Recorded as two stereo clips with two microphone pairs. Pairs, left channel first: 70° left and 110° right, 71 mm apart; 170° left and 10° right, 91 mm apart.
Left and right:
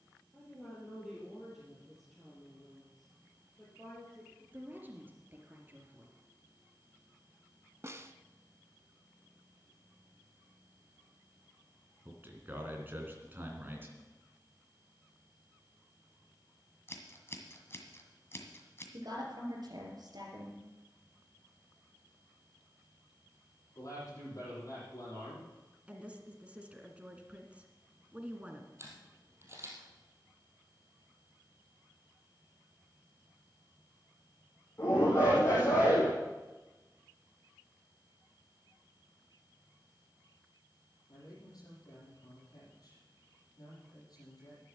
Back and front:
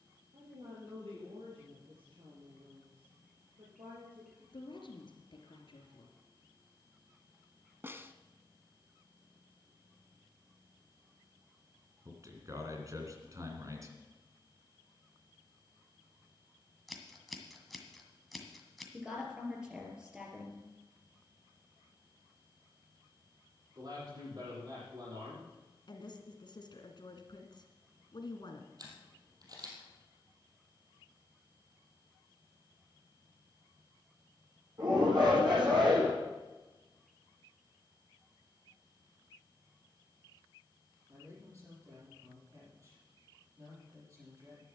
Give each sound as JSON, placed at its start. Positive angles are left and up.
{"t": 0.3, "sound": "a woman speaking", "azimuth_deg": -25, "distance_m": 5.5}
{"t": 4.5, "sound": "a woman speaking", "azimuth_deg": -170, "distance_m": 3.0}
{"t": 7.8, "sound": "a snare drum", "azimuth_deg": -70, "distance_m": 0.9}
{"t": 12.1, "sound": "a man speaking", "azimuth_deg": -55, "distance_m": 2.5}
{"t": 16.9, "sound": "scissors", "azimuth_deg": 80, "distance_m": 1.9}
{"t": 18.9, "sound": "a woman speaking", "azimuth_deg": -90, "distance_m": 4.0}
{"t": 23.8, "sound": "a man speaking", "azimuth_deg": 30, "distance_m": 7.5}
{"t": 25.9, "sound": "a woman speaking", "azimuth_deg": 180, "distance_m": 2.0}
{"t": 28.8, "sound": "a camera shutter", "azimuth_deg": -55, "distance_m": 3.0}
{"t": 34.8, "sound": "a shout", "azimuth_deg": 20, "distance_m": 6.5}
{"t": 41.1, "sound": "a man speaking", "azimuth_deg": 40, "distance_m": 7.0}